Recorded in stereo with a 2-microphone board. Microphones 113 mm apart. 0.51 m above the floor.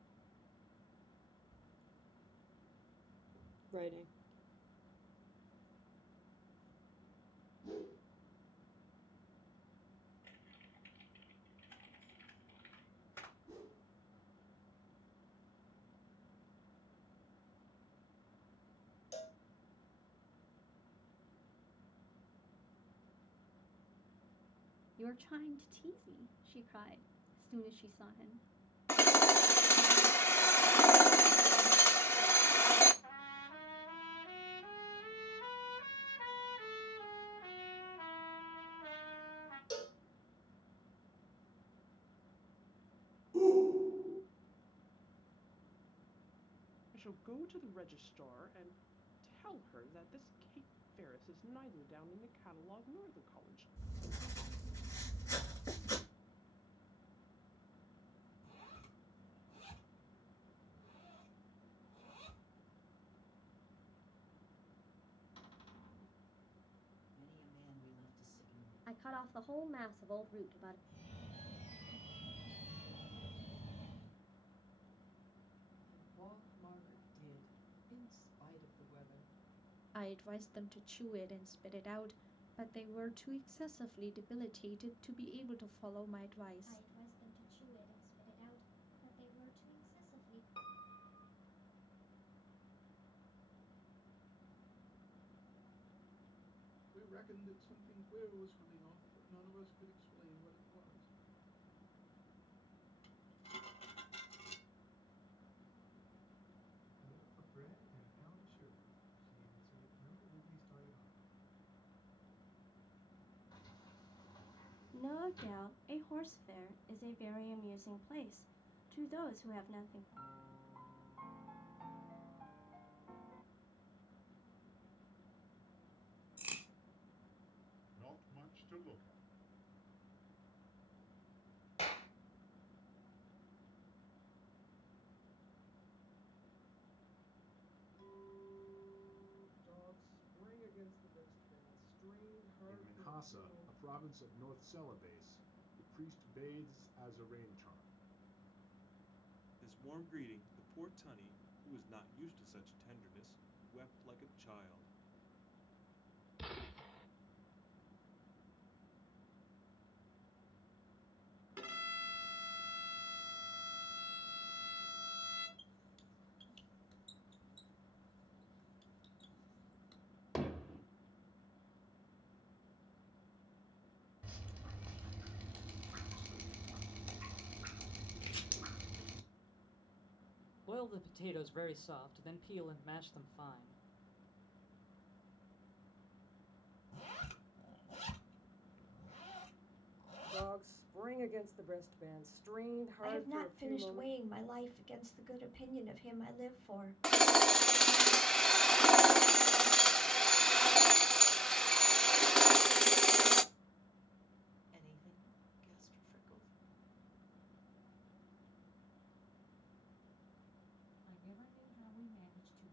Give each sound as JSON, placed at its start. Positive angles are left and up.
{"t": 1.5, "sound": "writing", "side_deg": -60, "distance_m": 0.6}
{"t": 7.6, "sound": "a whoosh", "side_deg": 35, "distance_m": 2.5}
{"t": 10.2, "sound": "typing on a keyboard", "side_deg": 20, "distance_m": 2.0}
{"t": 13.5, "sound": "a whoosh", "side_deg": -25, "distance_m": 1.5}
{"t": 19.1, "sound": "a cowbell", "side_deg": 70, "distance_m": 0.8}
{"t": 25.0, "sound": "a woman speaking", "side_deg": -10, "distance_m": 0.8}
{"t": 28.9, "sound": "hammering", "side_deg": 20, "distance_m": 0.6}
{"t": 33.0, "sound": "a trumpet", "side_deg": 30, "distance_m": 3.5}
{"t": 39.7, "sound": "a cowbell", "side_deg": 40, "distance_m": 1.8}
{"t": 43.3, "sound": "a shout", "side_deg": -25, "distance_m": 0.8}
{"t": 46.9, "sound": "a woman speaking", "side_deg": 5, "distance_m": 0.7}
{"t": 53.8, "sound": "writing", "side_deg": 25, "distance_m": 4.5}
{"t": 58.4, "sound": "a zipper", "side_deg": 55, "distance_m": 3.0}
{"t": 65.4, "sound": "a cupboard door", "side_deg": 55, "distance_m": 3.0}
{"t": 67.2, "sound": "a man speaking", "side_deg": 35, "distance_m": 4.5}
{"t": 68.9, "sound": "a woman speaking", "side_deg": -5, "distance_m": 0.7}
{"t": 70.9, "sound": "a phone ringing", "side_deg": 75, "distance_m": 1.4}
{"t": 75.8, "sound": "a woman speaking", "side_deg": 40, "distance_m": 4.0}
{"t": 79.9, "sound": "a woman speaking", "side_deg": 5, "distance_m": 0.9}
{"t": 86.7, "sound": "a woman speaking", "side_deg": 60, "distance_m": 3.5}
{"t": 90.6, "sound": "a piano", "side_deg": 45, "distance_m": 1.4}
{"t": 96.9, "sound": "a man speaking", "side_deg": 5, "distance_m": 2.0}
{"t": 103.0, "sound": "dishes clattering", "side_deg": 65, "distance_m": 1.5}
{"t": 107.0, "sound": "a man speaking", "side_deg": 10, "distance_m": 3.5}
{"t": 113.5, "sound": "a sliding door", "side_deg": 35, "distance_m": 1.2}
{"t": 114.9, "sound": "a woman speaking", "side_deg": 20, "distance_m": 1.3}
{"t": 120.1, "sound": "a piano", "side_deg": -10, "distance_m": 0.8}
{"t": 126.4, "sound": "a crack", "side_deg": -15, "distance_m": 1.3}
{"t": 128.0, "sound": "a man speaking", "side_deg": -10, "distance_m": 1.4}
{"t": 131.8, "sound": "a clap", "side_deg": 65, "distance_m": 1.7}
{"t": 138.0, "sound": "a clink", "side_deg": 35, "distance_m": 2.5}
{"t": 139.6, "sound": "a woman speaking", "side_deg": 0, "distance_m": 2.0}
{"t": 142.7, "sound": "a man speaking", "side_deg": -30, "distance_m": 1.5}
{"t": 149.6, "sound": "a man speaking", "side_deg": 0, "distance_m": 1.0}
{"t": 156.4, "sound": "a gunshot", "side_deg": 0, "distance_m": 1.4}
{"t": 161.6, "sound": "a violin", "side_deg": -20, "distance_m": 3.5}
{"t": 165.6, "sound": "a squeak", "side_deg": 5, "distance_m": 1.7}
{"t": 170.3, "sound": "hammering", "side_deg": 0, "distance_m": 1.7}
{"t": 174.2, "sound": "dripping", "side_deg": -15, "distance_m": 1.2}
{"t": 178.2, "sound": "chopping", "side_deg": 50, "distance_m": 1.5}
{"t": 180.7, "sound": "a man speaking", "side_deg": 45, "distance_m": 1.0}
{"t": 186.9, "sound": "a zipper", "side_deg": 80, "distance_m": 1.0}
{"t": 190.2, "sound": "a woman speaking", "side_deg": -25, "distance_m": 0.9}
{"t": 193.0, "sound": "a woman speaking", "side_deg": 0, "distance_m": 2.5}
{"t": 197.0, "sound": "hammering", "side_deg": 5, "distance_m": 0.5}
{"t": 204.7, "sound": "a woman speaking", "side_deg": 5, "distance_m": 2.0}
{"t": 211.1, "sound": "a woman speaking", "side_deg": 55, "distance_m": 4.0}